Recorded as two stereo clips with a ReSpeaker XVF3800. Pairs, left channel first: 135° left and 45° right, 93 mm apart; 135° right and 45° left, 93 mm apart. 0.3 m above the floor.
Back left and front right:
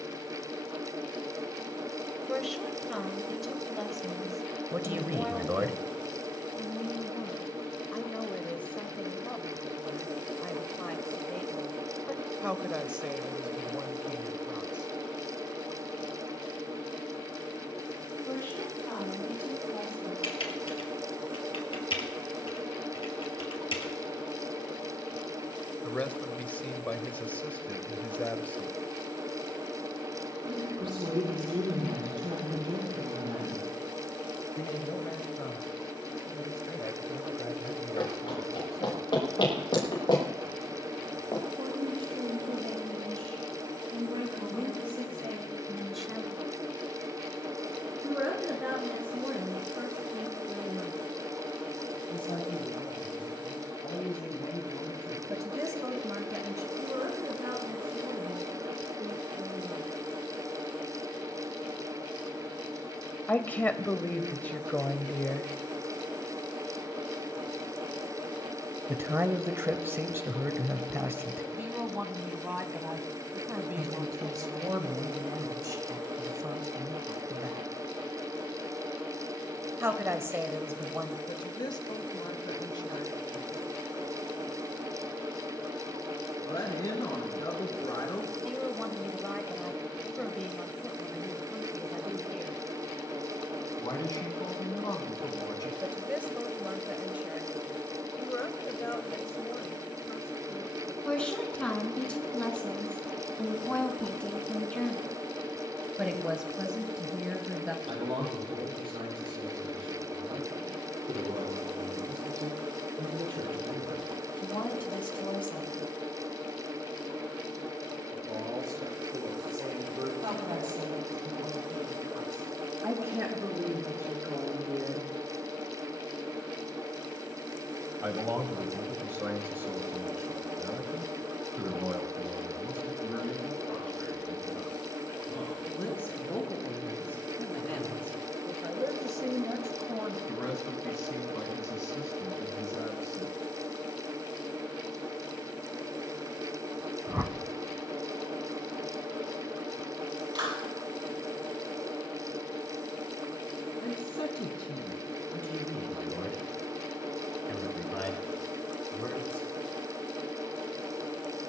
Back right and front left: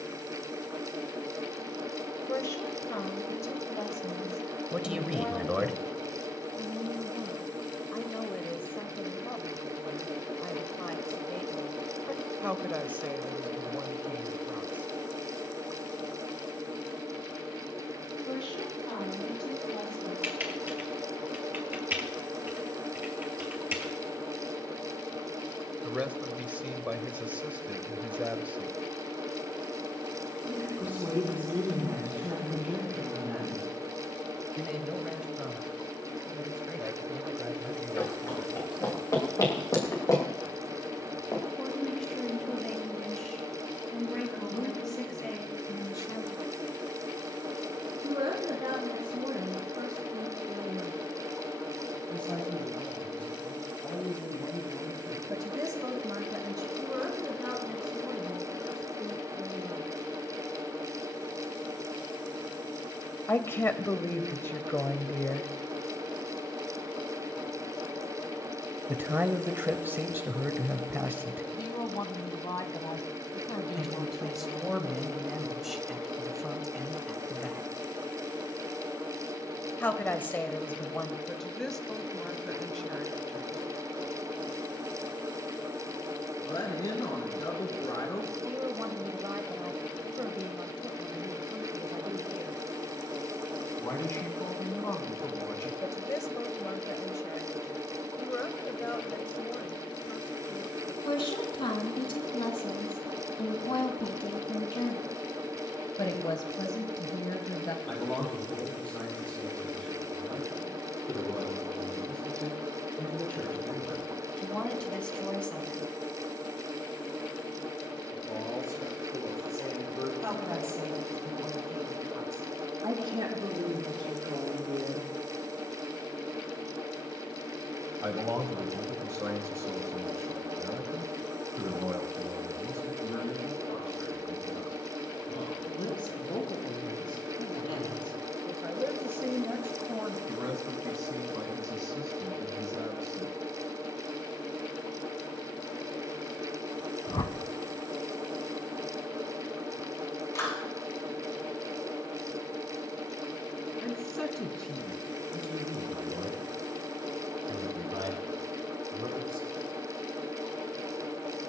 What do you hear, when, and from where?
2.3 s a woman speaking: 135° right, 1.7 m
4.7 s a man speaking: 25° right, 1.2 m
6.5 s a woman speaking: 80° left, 9 m
7.9 s a woman speaking: 175° right, 1.3 m
12.4 s a woman speaking: 10° left, 0.9 m
18.2 s a woman speaking: 165° right, 8.5 m
20.2 s typing on a keyboard: 115° left, 2.5 m
25.8 s a man speaking: 90° left, 1.1 m
30.5 s a woman speaking: 25° right, 8.5 m
34.6 s a man speaking: 120° left, 1.5 m
38.0 s running footsteps: 165° left, 10 m; by 41.4 s 175° left, 8 m
41.6 s a woman speaking: 50° right, 6.5 m
44.4 s a woman speaking: 135° right, 1.3 m
48.0 s a woman speaking: 20° left, 3 m
52.1 s a man speaking: 150° left, 9.5 m
55.3 s a woman speaking: 5° left, 3.5 m
56.8 s a woman speaking: 40° right, 2.5 m
63.3 s a woman speaking: 175° right, 1.2 m
68.9 s a man speaking: 5° right, 1.2 m
71.5 s a woman speaking: 110° right, 2 m
73.7 s a man speaking: 40° right, 1.9 m
79.8 s a woman speaking: 85° right, 1.2 m
81.3 s a woman speaking: 140° left, 1.5 m
86.4 s a woman speaking: straight behind, 4 m
88.4 s a woman speaking: 50° left, 1.2 m
93.8 s a man speaking: 170° left, 3 m
95.8 s a woman speaking: 110° right, 1.1 m
98.2 s a woman speaking: 175° left, 1.2 m
101.0 s a woman speaking: 150° right, 4 m
106.0 s a woman speaking: 120° right, 1.9 m
107.8 s a man speaking: 60° right, 8 m
114.4 s a woman speaking: 150° left, 3 m
118.1 s a man speaking: 80° right, 6.5 m
120.2 s a woman speaking: 15° right, 8.5 m
122.8 s a woman speaking: 15° left, 4.5 m
128.0 s a man speaking: 10° left, 2.0 m
133.0 s a man speaking: 155° right, 5.5 m
135.7 s a man speaking: 160° right, 4.5 m
138.4 s a woman speaking: 10° right, 1.4 m
140.3 s a man speaking: 85° left, 2.5 m
147.1 s a whoosh: 110° right, 0.9 m
150.3 s a clap: 80° right, 6.5 m
153.8 s a man speaking: 145° left, 3 m
155.3 s a man speaking: 65° left, 6 m